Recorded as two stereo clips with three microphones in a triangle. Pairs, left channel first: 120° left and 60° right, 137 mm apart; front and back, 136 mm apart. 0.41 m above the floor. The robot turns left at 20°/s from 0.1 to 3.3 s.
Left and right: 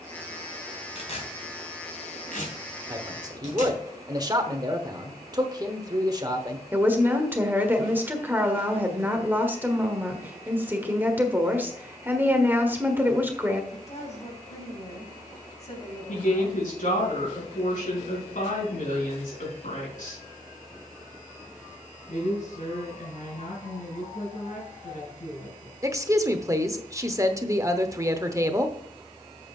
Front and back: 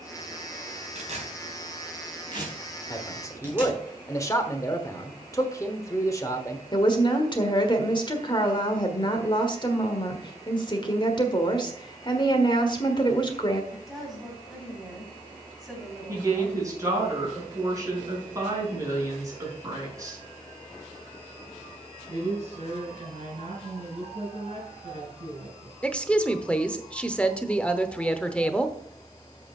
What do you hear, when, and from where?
0.9 s tearing paper: 155° left, 3.5 m; by 3.7 s 110° left, 3.5 m
2.9 s a man speaking: 30° right, 1.1 m; by 6.6 s 40° right, 1.1 m
6.7 s a woman speaking: 5° left, 1.4 m
13.7 s a woman speaking: 90° left, 3.5 m
16.1 s a woman speaking: 115° left, 4.5 m
22.1 s a woman speaking: 135° left, 4.5 m
25.8 s a woman speaking: 65° right, 0.8 m